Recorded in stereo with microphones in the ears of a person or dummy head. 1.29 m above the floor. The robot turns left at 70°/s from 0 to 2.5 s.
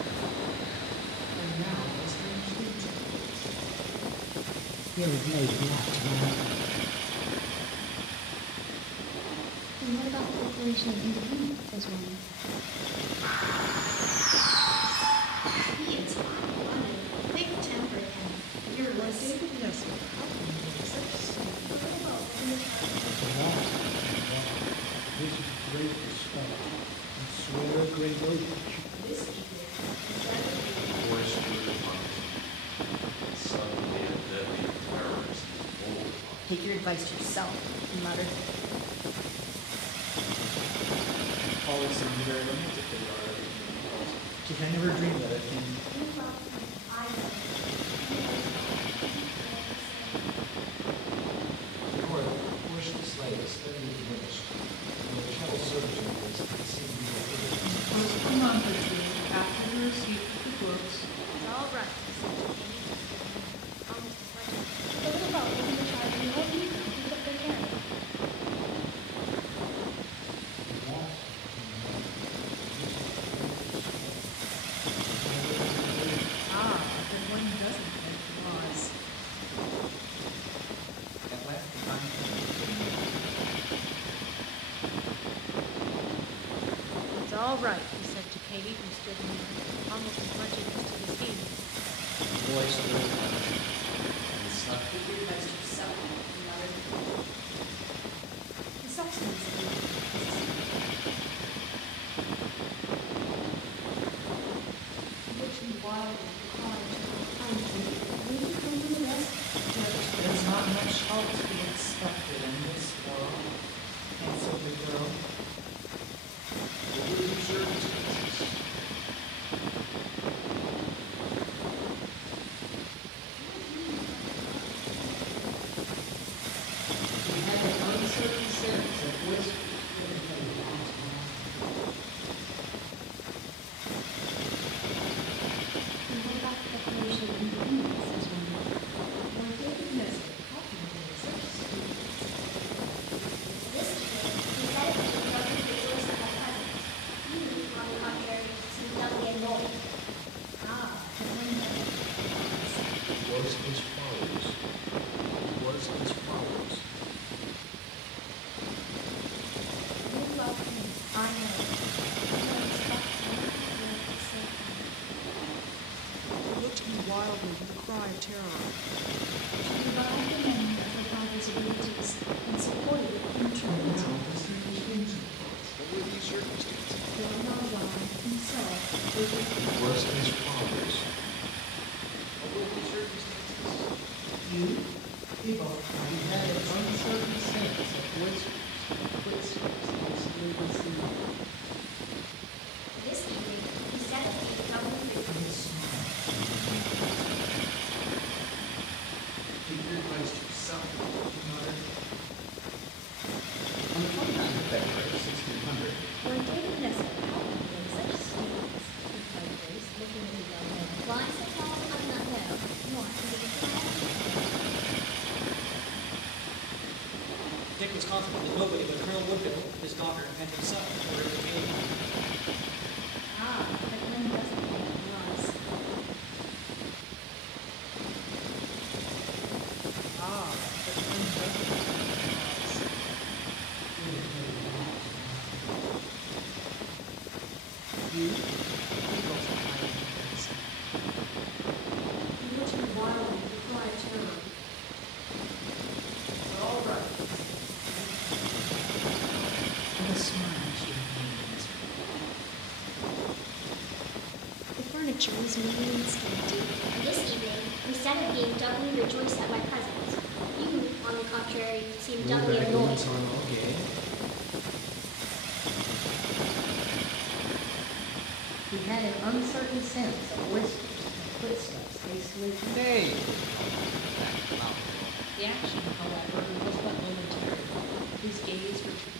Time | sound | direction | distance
1.4 | a woman speaking | 145° right | 1.6 m
5.0 | a woman speaking | 35° left (ahead or behind) | 0.5 m
9.8 | a woman speaking | 20° right (ahead or behind) | 0.8 m
13.2 | a bird | 15° left (ahead or behind) | 3 m
15.8 | a woman speaking | 45° right (ahead or behind) | 3 m
18.9 | a woman speaking | 10° right (ahead or behind) | 1.1 m
21.6 | a woman speaking | 75° left (ahead or behind) | 1.5 m
23.2 | a man speaking | 40° left (ahead or behind) | 0.7 m
28.9 | a woman speaking | 40° left (ahead or behind) | 4 m
30.9 | a man speaking | 85° left | 1.7 m
36.5 | a woman speaking | 20° left (ahead or behind) | 0.6 m
41.7 | a man speaking | 10° left (ahead or behind) | 1.1 m
45.8 | a woman speaking | 35° left (ahead or behind) | 3.5 m
51.9 | a man speaking | 5° right (ahead or behind) | 2.5 m
57.6 | a woman speaking | 85° left | 1.1 m
61.3 | a woman speaking | 10° right (ahead or behind) | 0.8 m
65.0 | a woman speaking | 5° right (ahead or behind) | 1.3 m
70.7 | a man speaking | 30° left (ahead or behind) | 2.5 m
76.4 | a woman speaking | 65° left (ahead or behind) | 0.6 m
81.3 | a man speaking | 15° left (ahead or behind) | 1.3 m
87.2 | a woman speaking | 10° right (ahead or behind) | 0.5 m
92.3 | a man speaking | 25° right (ahead or behind) | 1.7 m
94.9 | a woman speaking | 35° left (ahead or behind) | 3.5 m
98.8 | a woman speaking | 5° right (ahead or behind) | 0.9 m
105.3 | a woman speaking | 5° left (ahead or behind) | 3 m
107.4 | a woman speaking | 20° left (ahead or behind) | 1.9 m
110.2 | a woman speaking | 30° right (ahead or behind) | 1.3 m
116.9 | a man speaking | 70° left (ahead or behind) | 1.9 m
123.3 | a woman speaking | 85° left | 1.9 m
127.2 | a woman speaking | 20° left (ahead or behind) | 3.5 m
129.9 | a woman speaking | 60° left (ahead or behind) | 3 m
136.1 | a woman speaking | 40° right (ahead or behind) | 1.0 m
139.3 | a woman speaking | 50° left (ahead or behind) | 1.9 m
143.6 | a woman speaking | 35° left (ahead or behind) | 3 m
150.6 | a woman speaking | 40° right (ahead or behind) | 1.5 m
153.1 | a man speaking | 30° right (ahead or behind) | 2.5 m
155.4 | a man speaking | 70° left (ahead or behind) | 0.7 m
160.0 | a woman speaking | 50° left (ahead or behind) | 0.9 m
166.5 | a woman speaking | 60° right (ahead or behind) | 0.5 m
169.6 | a woman speaking | 65° left (ahead or behind) | 1.1 m
173.7 | a woman speaking | 20° left (ahead or behind) | 4 m
175.8 | a man speaking | 45° left (ahead or behind) | 0.5 m
177.2 | a woman speaking | centre (ahead or behind) | 1.6 m
179.6 | a man speaking | 20° right (ahead or behind) | 2.5 m
182.4 | a man speaking | 5° right (ahead or behind) | 2 m
184.4 | a woman speaking | 40° left (ahead or behind) | 3 m
186.1 | a woman speaking | 40° left (ahead or behind) | 1.0 m
192.9 | a woman speaking | 75° left (ahead or behind) | 1.4 m
195.3 | a man speaking | 80° left | 1.0 m
199.6 | a woman speaking | 20° left (ahead or behind) | 4 m
203.9 | a man speaking | 10° left (ahead or behind) | 1.1 m
206.2 | a woman speaking | 5° right (ahead or behind) | 1.7 m
211.1 | a woman speaking | 20° right (ahead or behind) | 2 m
217.8 | a man speaking | 50° right (ahead or behind) | 1.7 m
223.3 | a woman speaking | 50° left (ahead or behind) | 1.3 m
230.1 | a woman speaking | 5° left (ahead or behind) | 1.0 m
233.9 | a woman speaking | 15° left (ahead or behind) | 4 m
238.1 | a woman speaking | 20° right (ahead or behind) | 0.9 m
242.4 | a woman speaking | 60° left (ahead or behind) | 2 m
246.3 | a woman speaking | 35° left (ahead or behind) | 3 m
250.0 | a man speaking | 5° left (ahead or behind) | 1.5 m
254.8 | a woman speaking | 35° left (ahead or behind) | 0.5 m
256.9 | a woman speaking | 30° right (ahead or behind) | 2.0 m
262.2 | a man speaking | 65° left (ahead or behind) | 0.9 m
268.7 | a woman speaking | centre (ahead or behind) | 0.9 m
272.6 | a man speaking | 55° right (ahead or behind) | 0.7 m
275.4 | a woman speaking | 35° left (ahead or behind) | 1.2 m